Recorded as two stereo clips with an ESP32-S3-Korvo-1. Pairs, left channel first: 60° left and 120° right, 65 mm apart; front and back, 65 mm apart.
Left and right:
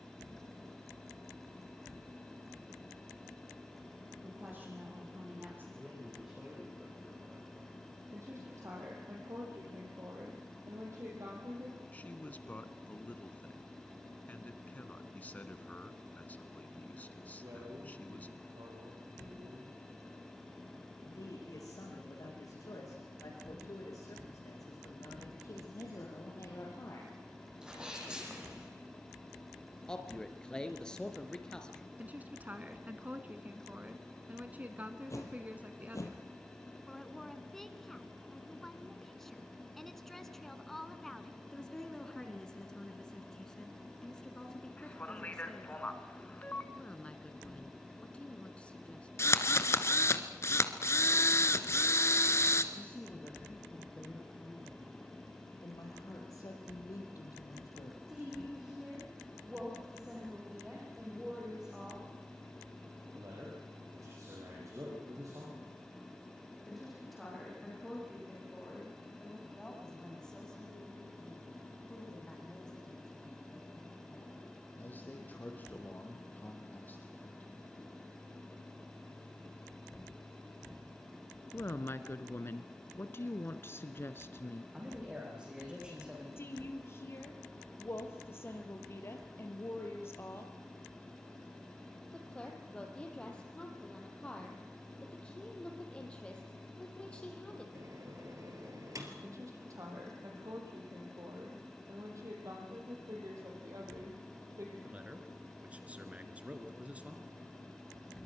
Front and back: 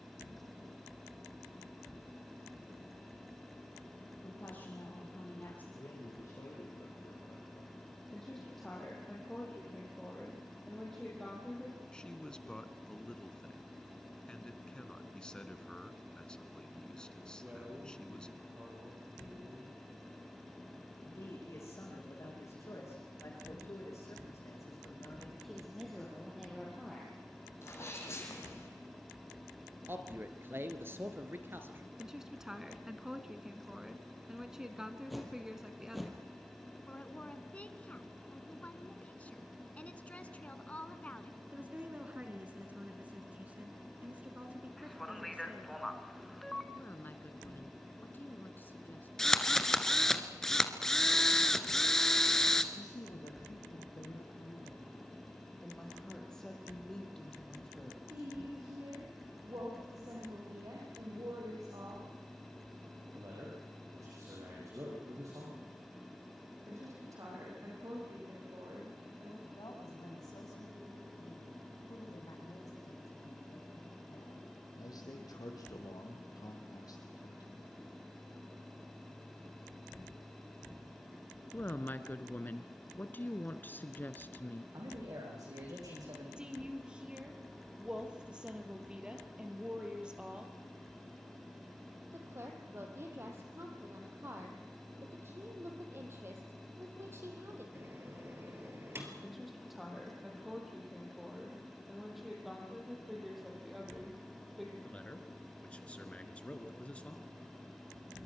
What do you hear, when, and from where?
4.2 s a woman speaking: 60° right, 6 m
5.7 s a man speaking: 40° right, 5 m
8.1 s a woman speaking: 85° right, 4.5 m
11.9 s a man speaking: 55° left, 1.1 m
17.4 s a man speaking: 115° right, 4.5 m
21.0 s a man speaking: 40° left, 9.5 m
25.4 s a woman speaking: 90° left, 4 m
27.6 s a sneeze: 45° right, 7 m
29.9 s a man speaking: 135° left, 2 m
32.0 s a woman speaking: 110° right, 1.2 m
35.1 s a whoosh: 90° left, 2.5 m
36.9 s a woman speaking: 20° right, 1.3 m
41.5 s a woman speaking: 135° left, 1.8 m
44.8 s a man speaking: 85° left, 1.7 m
46.8 s a woman speaking: 5° left, 1.8 m
49.2 s a drill: 80° left, 1.2 m
52.7 s a woman speaking: 10° right, 4.5 m
55.6 s a woman speaking: 80° left, 4.5 m
58.1 s a woman speaking: 160° left, 6 m
63.1 s a man speaking: 150° right, 7 m
66.7 s a woman speaking: 150° left, 7.5 m
69.4 s a woman speaking: 20° right, 8 m
74.8 s a man speaking: straight ahead, 5 m
81.5 s a woman speaking: 40° left, 1.3 m
84.7 s a man speaking: 165° left, 8.5 m
86.4 s a woman speaking: 105° left, 3.5 m
92.1 s a woman speaking: 135° left, 4.5 m
97.8 s a microwave: 135° right, 2.5 m
99.2 s a woman speaking: 90° right, 5.5 m
104.8 s a man speaking: 65° right, 2 m